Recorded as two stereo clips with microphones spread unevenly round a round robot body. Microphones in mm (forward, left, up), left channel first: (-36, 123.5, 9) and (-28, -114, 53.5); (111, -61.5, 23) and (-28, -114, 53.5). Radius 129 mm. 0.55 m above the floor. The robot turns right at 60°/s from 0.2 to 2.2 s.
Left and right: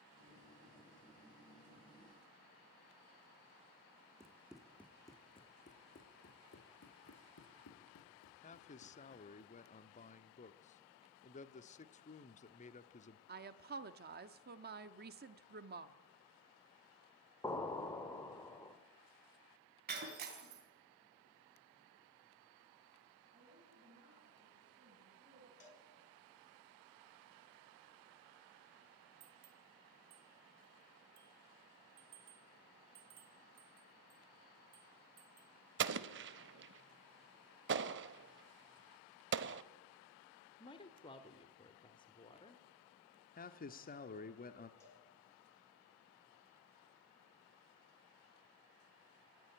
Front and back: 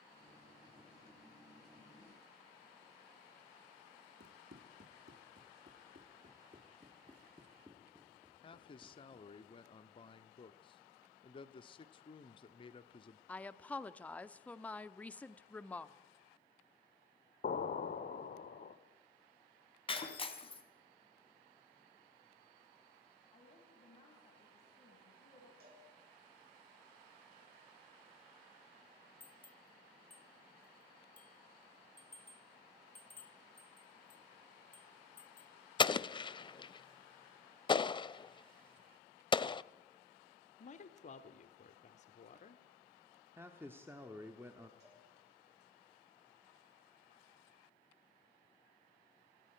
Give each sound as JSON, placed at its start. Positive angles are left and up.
{"t": 4.2, "sound": "running footsteps", "azimuth_deg": -165, "distance_m": 2.0}
{"t": 8.4, "sound": "a man speaking", "azimuth_deg": 50, "distance_m": 0.9}
{"t": 13.3, "sound": "a woman speaking", "azimuth_deg": -45, "distance_m": 1.0}
{"t": 17.4, "sound": "an explosion", "azimuth_deg": 20, "distance_m": 1.7}
{"t": 19.9, "sound": "breaking glass", "azimuth_deg": -35, "distance_m": 3.0}
{"t": 23.3, "sound": "a woman speaking", "azimuth_deg": -25, "distance_m": 4.5}
{"t": 25.6, "sound": "a cowbell", "azimuth_deg": 150, "distance_m": 4.0}
{"t": 29.2, "sound": "a bell", "azimuth_deg": -60, "distance_m": 1.6}
{"t": 35.8, "sound": "an explosion", "azimuth_deg": -45, "distance_m": 0.7}
{"t": 40.6, "sound": "a man speaking", "azimuth_deg": 30, "distance_m": 1.3}
{"t": 43.4, "sound": "a man speaking", "azimuth_deg": 115, "distance_m": 1.0}
{"t": 44.8, "sound": "a cowbell", "azimuth_deg": 170, "distance_m": 8.5}